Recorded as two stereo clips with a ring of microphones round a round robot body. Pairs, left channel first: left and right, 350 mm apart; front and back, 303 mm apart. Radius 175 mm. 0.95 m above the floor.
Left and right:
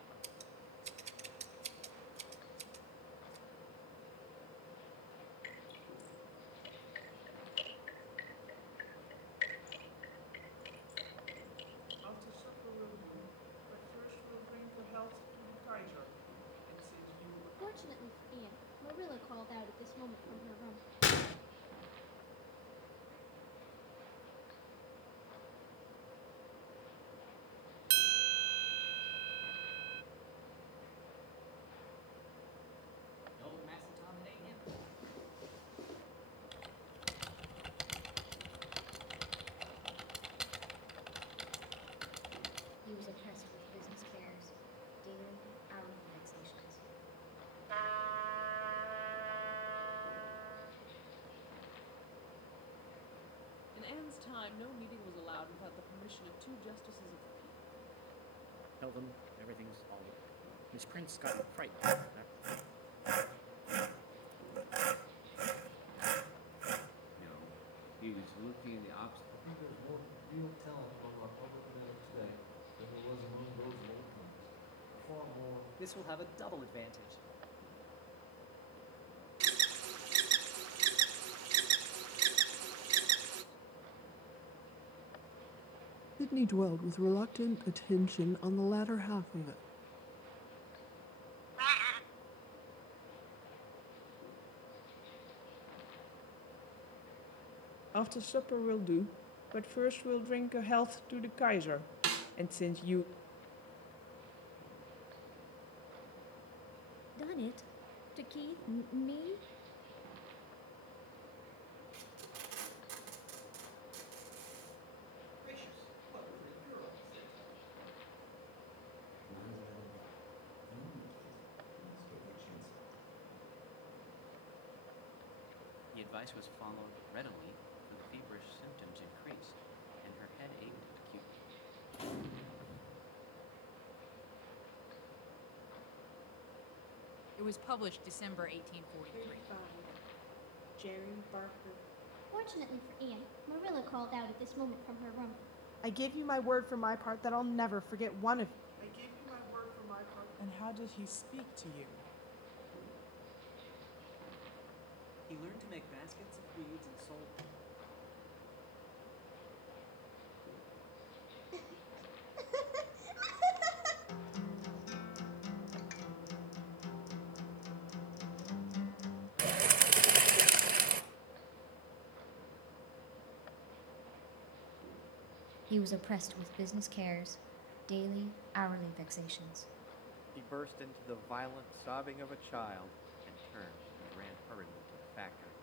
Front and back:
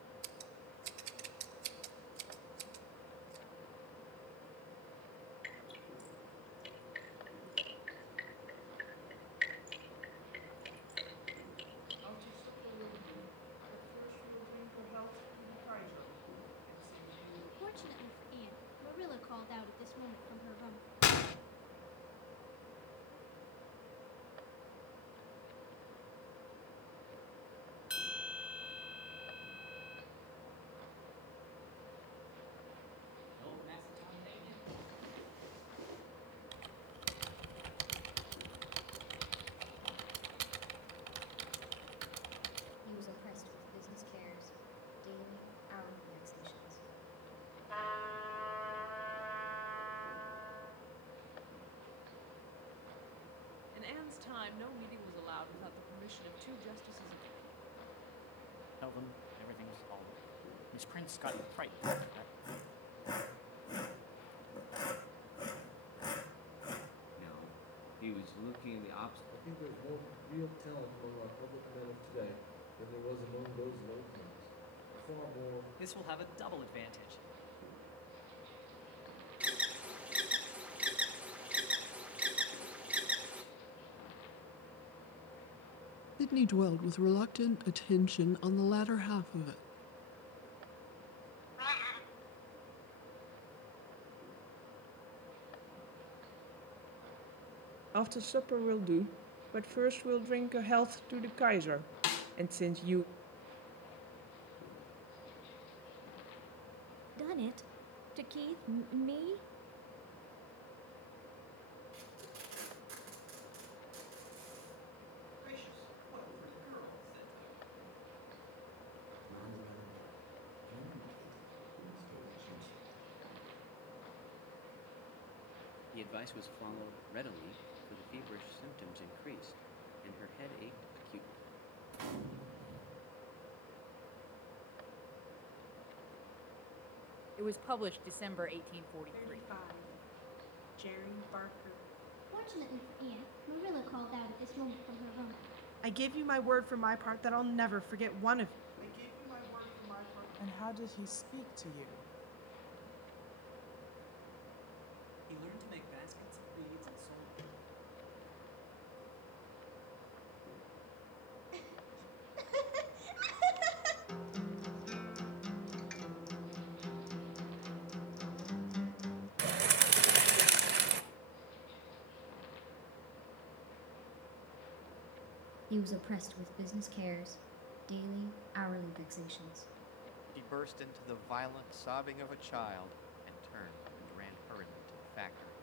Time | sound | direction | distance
0.2 | scissors | 160° right | 0.5 m
5.4 | dripping | 95° left | 9 m
12.0 | a woman speaking | 135° right | 4.5 m
17.6 | a woman speaking | 10° left | 1.1 m
21.0 | a gunshot | 30° left | 1.4 m
27.9 | a bell | 95° right | 0.5 m
33.3 | a man speaking | straight behind | 7.5 m
34.7 | running footsteps | 170° left | 8.5 m
36.5 | typing on a keyboard | straight behind | 1.2 m
42.9 | a woman speaking | 25° left | 5 m
47.7 | a trumpet | 90° right | 7 m
53.7 | a woman speaking | 165° left | 1.4 m
58.8 | a man speaking | 25° right | 1.0 m
61.2 | sawing | 80° right | 1.5 m
67.2 | a man speaking | 35° left | 1.4 m
69.3 | a man speaking | 60° left | 3.5 m
75.8 | a man speaking | 10° left | 1.6 m
79.4 | an alarm | 95° right | 1.2 m
86.2 | a woman speaking | 10° left | 0.5 m
91.6 | a cat meowing | 75° right | 0.6 m
97.9 | a woman speaking | 140° left | 0.7 m
102.0 | a snare drum | 35° right | 2.5 m
107.2 | a woman speaking | 150° left | 0.6 m
111.9 | tape being pulled | 125° right | 3 m
115.4 | a man speaking | 160° right | 9.5 m
119.2 | a man speaking | 160° left | 9.5 m
125.9 | a man speaking | 65° left | 1.4 m
131.9 | a gunshot | 165° left | 2 m
137.4 | a woman speaking | 100° left | 0.7 m
139.1 | a woman speaking | 20° left | 3 m
142.3 | a woman speaking | 130° right | 1.5 m
145.8 | a woman speaking | 165° left | 0.7 m
148.8 | a woman speaking | 140° right | 4 m
150.4 | a woman speaking | 50° left | 0.8 m
155.3 | a man speaking | straight behind | 2.5 m
157.4 | a microwave | 70° right | 2.5 m
161.5 | laughter | 170° right | 2 m
164.1 | a guitar | 85° left | 0.8 m
169.4 | a bird | 145° right | 0.8 m
175.7 | a woman speaking | 120° right | 1.1 m
180.3 | a man speaking | 5° left | 1.0 m